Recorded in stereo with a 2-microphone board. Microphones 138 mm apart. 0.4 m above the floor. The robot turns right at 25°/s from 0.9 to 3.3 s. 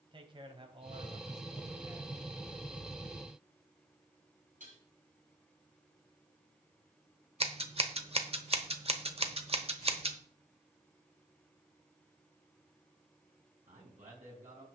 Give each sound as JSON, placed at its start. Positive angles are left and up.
{"t": 0.1, "sound": "a man speaking", "azimuth_deg": -45, "distance_m": 2.0}
{"t": 4.6, "sound": "dishes clattering", "side_deg": -75, "distance_m": 6.0}
{"t": 7.4, "sound": "scissors", "side_deg": -45, "distance_m": 1.0}
{"t": 13.7, "sound": "a man speaking", "side_deg": -70, "distance_m": 3.5}